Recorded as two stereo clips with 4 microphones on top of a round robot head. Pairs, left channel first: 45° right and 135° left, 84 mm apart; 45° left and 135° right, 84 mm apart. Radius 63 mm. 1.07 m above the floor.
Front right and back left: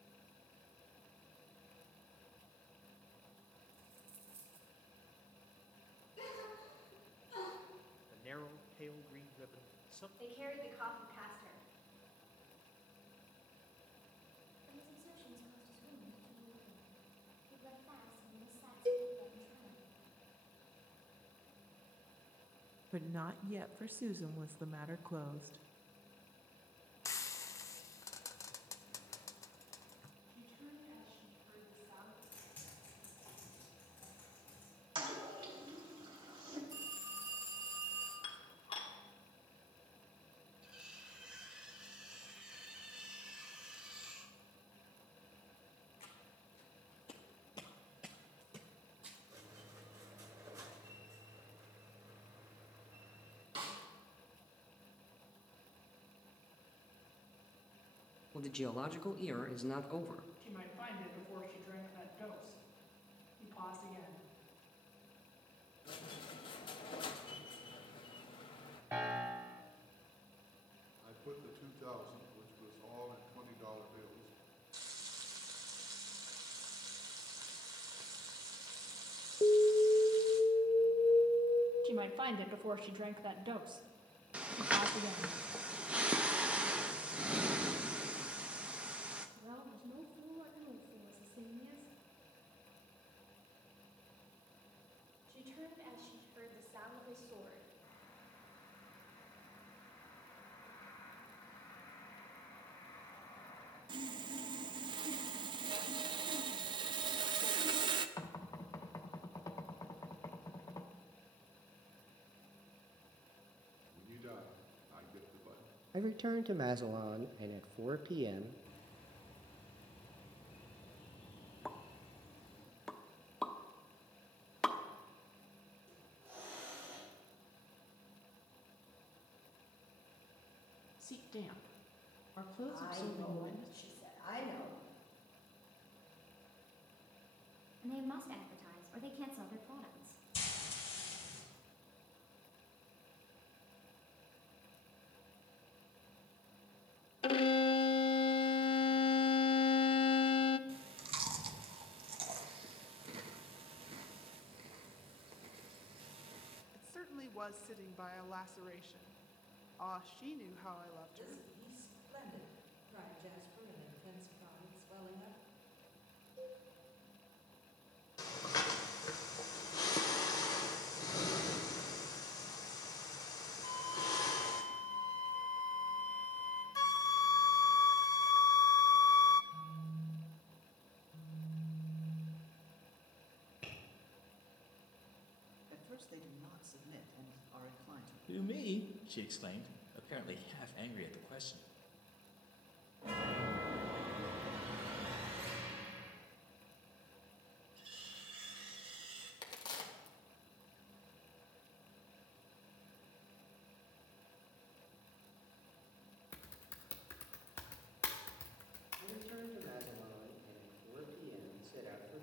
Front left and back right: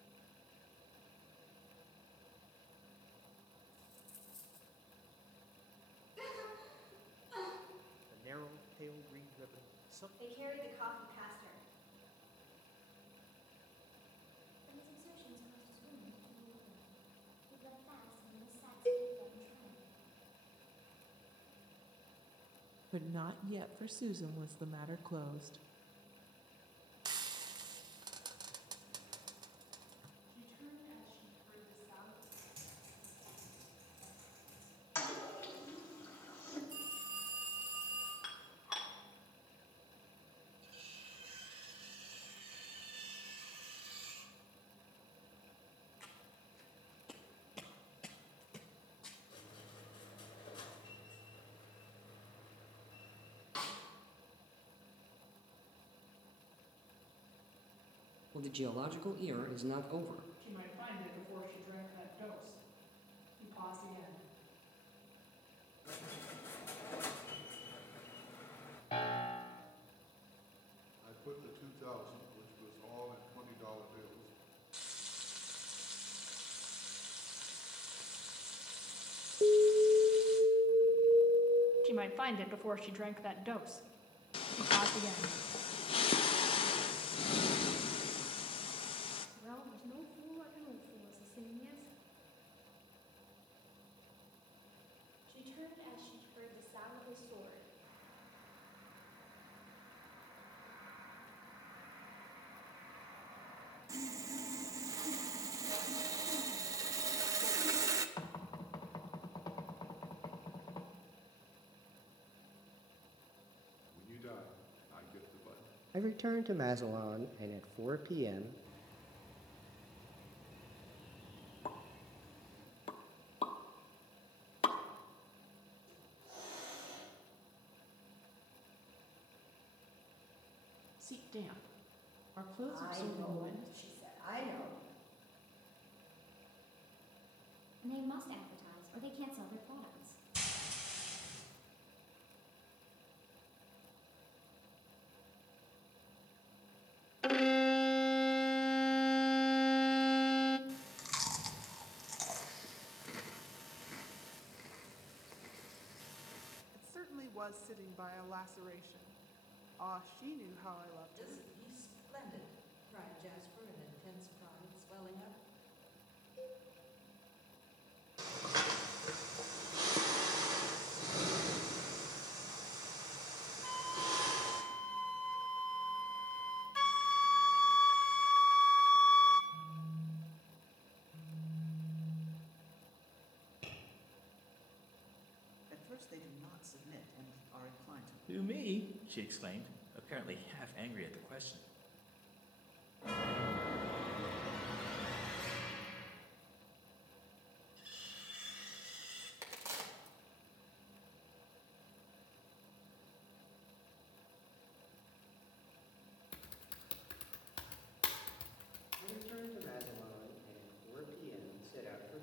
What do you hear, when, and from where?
3.7 s a dropped coin: 130° left, 3 m
6.2 s a gasp: 50° right, 5.5 m
8.1 s a man speaking: 115° right, 0.8 m
10.2 s a woman speaking: 150° right, 5.5 m
14.7 s a woman speaking: straight behind, 5.5 m
18.9 s a cowbell: 115° left, 1.9 m
22.9 s a woman speaking: 155° right, 0.5 m
27.1 s frying: 95° right, 0.7 m
30.3 s a woman speaking: 165° left, 8 m
32.2 s typing on a keyboard: 110° right, 6.5 m
35.0 s a toilet flushing: 105° left, 3.5 m
36.7 s a phone ringing: straight behind, 4.5 m
38.2 s dishes clattering: 50° right, 2.5 m
40.6 s cutlery clinking: 145° right, 1.2 m
46.0 s footsteps: 50° right, 3 m; by 49.2 s 125° left, 2 m
49.3 s a squeak: 85° left, 1.6 m
53.5 s a snare drum: 120° left, 3 m
58.3 s a man speaking: 125° right, 0.8 m
60.4 s a woman speaking: 120° right, 6.5 m
65.8 s a squeak: 20° right, 1.0 m
68.9 s a piano: 70° left, 1.3 m
71.0 s a man speaking: 175° left, 3 m
74.7 s frying: 150° left, 0.8 m
79.4 s an alarm: 105° right, 0.6 m
81.8 s a woman speaking: 145° left, 1.3 m
84.3 s breathing: 60° left, 0.7 m
89.4 s a woman speaking: 140° left, 1.7 m
95.3 s a woman speaking: 170° right, 4 m
97.8 s a bird: 100° right, 5.5 m
103.9 s sawing: 170° left, 0.6 m
108.2 s knocking: 5° left, 0.9 m
113.8 s a man speaking: 110° left, 2 m
115.9 s a man speaking: 175° left, 0.5 m
118.7 s a bird: 50° right, 2.5 m
121.7 s a pop: 40° left, 0.9 m
125.9 s a hiss: 160° right, 8 m
131.0 s a woman speaking: 85° right, 1.0 m
132.7 s a woman speaking: 85° right, 5 m
137.8 s a woman speaking: 155° right, 2 m
140.3 s frying: 55° right, 4 m
147.2 s a violin: 40° right, 0.5 m
150.7 s chewing: 135° left, 0.9 m
156.7 s a woman speaking: 125° right, 0.8 m
161.2 s a woman speaking: 145° left, 3.5 m
166.4 s a cowbell: 150° left, 6.5 m
168.2 s breathing: 90° right, 1.3 m
173.6 s a flute: 30° right, 2.5 m
176.8 s a flute: 30° right, 0.7 m
179.5 s a phone buzzing: 130° right, 8 m
183.6 s tapping: 150° right, 6 m
185.7 s a man speaking: 170° left, 1.6 m
188.3 s a man speaking: 70° right, 1.0 m
193.0 s a chime: 125° left, 3.5 m
197.8 s cutlery clinking: 150° left, 2 m
199.4 s a crack: 80° right, 1.8 m
206.3 s typing on a keyboard: 15° left, 0.8 m
209.0 s a man speaking: 110° left, 3 m